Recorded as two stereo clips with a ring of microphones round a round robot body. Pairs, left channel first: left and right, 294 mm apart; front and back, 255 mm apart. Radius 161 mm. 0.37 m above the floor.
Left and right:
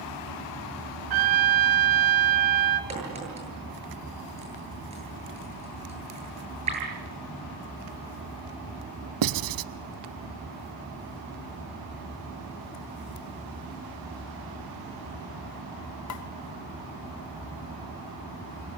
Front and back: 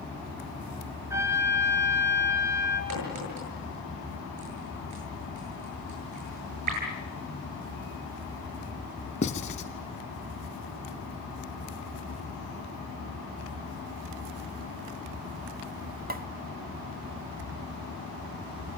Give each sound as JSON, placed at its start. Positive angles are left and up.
{"t": 1.1, "sound": "a trumpet", "azimuth_deg": -100, "distance_m": 1.7}
{"t": 2.9, "sound": "a crack", "azimuth_deg": -160, "distance_m": 9.0}
{"t": 9.2, "sound": "writing", "azimuth_deg": -70, "distance_m": 0.8}
{"t": 16.1, "sound": "a pop", "azimuth_deg": 125, "distance_m": 0.9}